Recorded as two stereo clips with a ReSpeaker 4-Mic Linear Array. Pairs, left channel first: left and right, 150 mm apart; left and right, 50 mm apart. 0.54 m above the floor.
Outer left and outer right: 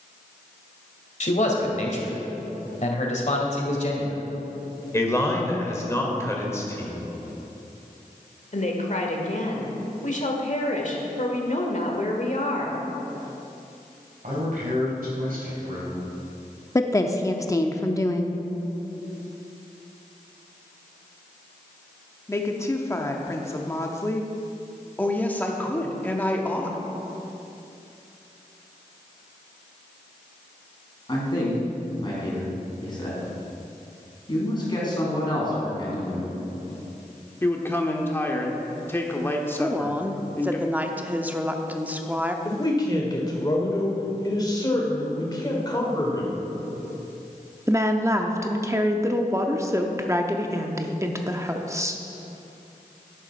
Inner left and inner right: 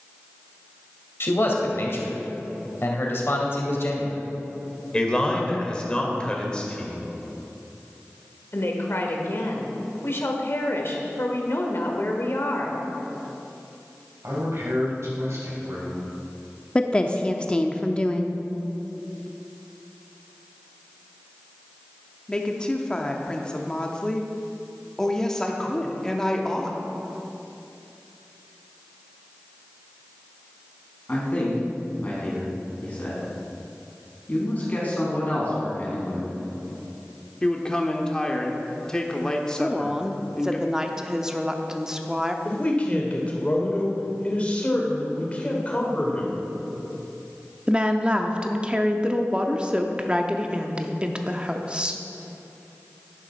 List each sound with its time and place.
1.2 s a man speaking: 55° left (ahead or behind), 2 m
4.9 s a man speaking: 20° left (ahead or behind), 1.8 m
8.5 s a woman speaking: 55° left (ahead or behind), 1.7 m
14.2 s a man speaking: 70° right (ahead or behind), 4 m
16.8 s a woman speaking: 20° left (ahead or behind), 0.7 m
22.3 s a woman speaking: 20° left (ahead or behind), 0.9 m
25.0 s a woman speaking: 10° left (ahead or behind), 1.0 m
31.1 s a man speaking: 30° left (ahead or behind), 4 m
37.4 s a man speaking: 15° left (ahead or behind), 1.1 m
39.6 s a woman speaking: 10° right (ahead or behind), 0.7 m
42.5 s a man speaking: 25° left (ahead or behind), 2.0 m
47.7 s a woman speaking: 20° right (ahead or behind), 0.6 m